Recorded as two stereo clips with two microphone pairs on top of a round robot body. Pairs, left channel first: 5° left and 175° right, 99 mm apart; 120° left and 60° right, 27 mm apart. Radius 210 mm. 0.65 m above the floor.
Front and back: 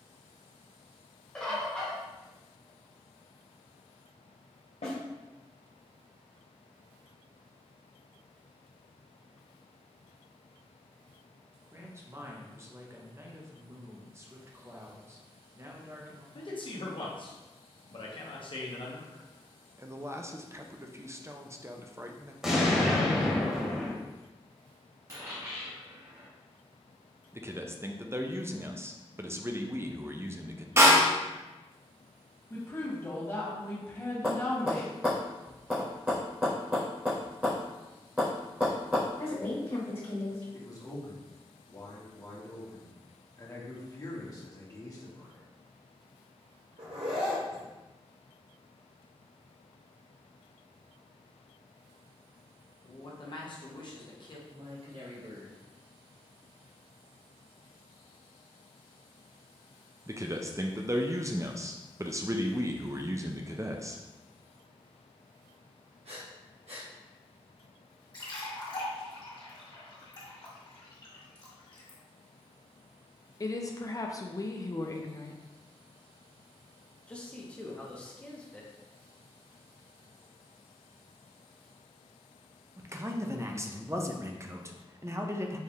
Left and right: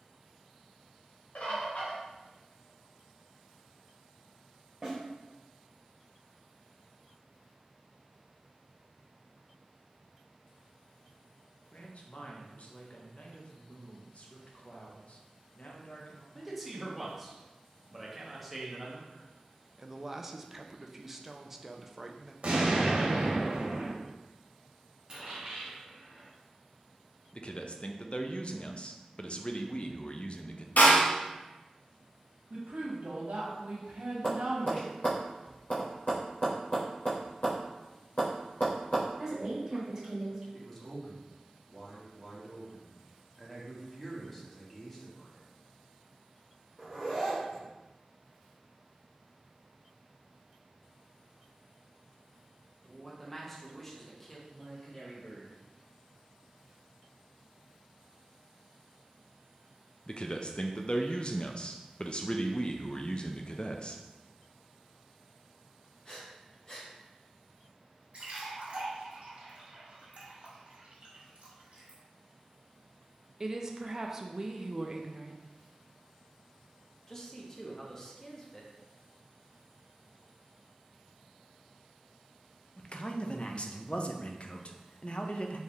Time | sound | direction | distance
1.4 | a bird | 85° left | 0.8 m
4.8 | a snare drum | 15° left | 0.6 m
11.7 | a man speaking | 130° left | 1.0 m
16.4 | a man speaking | 25° left | 1.1 m
19.8 | a woman speaking | 120° right | 0.7 m
22.4 | an explosion | 90° right | 1.3 m
25.1 | a dropped coin | 120° right | 1.1 m
27.3 | a man speaking | 135° left | 0.6 m
30.8 | a door slam | 120° left | 0.5 m
32.5 | a woman speaking | 55° right | 1.5 m
34.2 | tapping | 110° left | 0.5 m
39.2 | a woman speaking | 5° left | 1.5 m
40.5 | a man speaking | 40° left | 1.5 m
46.8 | a zipper | 155° right | 0.6 m
52.8 | a man speaking | 35° left | 1.0 m
54.5 | a man speaking | 175° right | 1.9 m
60.1 | a man speaking | 150° left | 0.5 m
66.0 | breathing | 175° right | 1.4 m
68.1 | a splash | 25° right | 1.7 m
73.4 | a woman speaking | 15° right | 0.7 m
77.1 | a man speaking | 60° left | 1.1 m
82.8 | a man speaking | 140° left | 0.7 m